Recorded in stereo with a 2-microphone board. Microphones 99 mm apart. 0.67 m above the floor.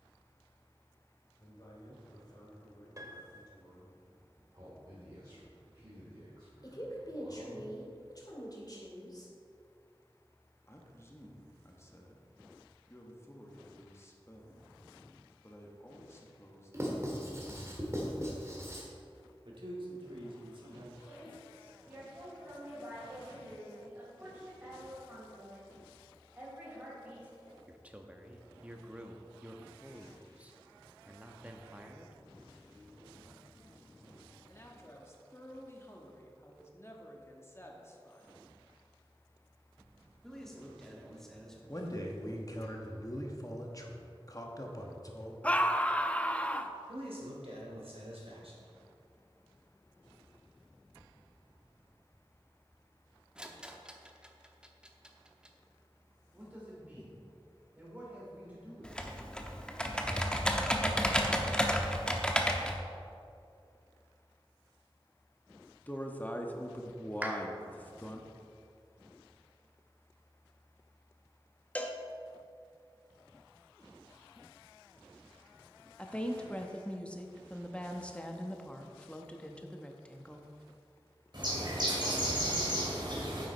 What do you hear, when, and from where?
1.4 s a man speaking: 45° left (ahead or behind), 2.5 m
3.0 s a piano: 35° right (ahead or behind), 0.9 m
4.5 s a man speaking: 50° right (ahead or behind), 2 m
6.6 s a woman speaking: 40° left (ahead or behind), 2 m
10.7 s a man speaking: 25° left (ahead or behind), 1.2 m
16.7 s writing: 30° right (ahead or behind), 1.8 m
19.4 s a man speaking: 55° right (ahead or behind), 1.9 m
21.1 s a woman speaking: 20° right (ahead or behind), 3.5 m
27.7 s a man speaking: 15° right (ahead or behind), 0.8 m
34.5 s a man speaking: 25° left (ahead or behind), 1.1 m
40.2 s a man speaking: 5° left (ahead or behind), 1.6 m
41.7 s a man speaking: 35° left (ahead or behind), 1.1 m
45.4 s a scream: 10° left (ahead or behind), 0.6 m
46.9 s a man speaking: 75° right (ahead or behind), 2.5 m
53.4 s a rattle: 10° right (ahead or behind), 0.7 m
56.3 s a man speaking: 15° right (ahead or behind), 3 m
58.8 s typing on a keyboard: 10° left (ahead or behind), 0.8 m
65.9 s a man speaking: 15° left (ahead or behind), 0.8 m
67.2 s a clap: 15° right (ahead or behind), 0.8 m
71.8 s a cowbell: 15° left (ahead or behind), 0.7 m
76.0 s a woman speaking: 10° left (ahead or behind), 0.7 m
81.3 s a bird: 50° right (ahead or behind), 3 m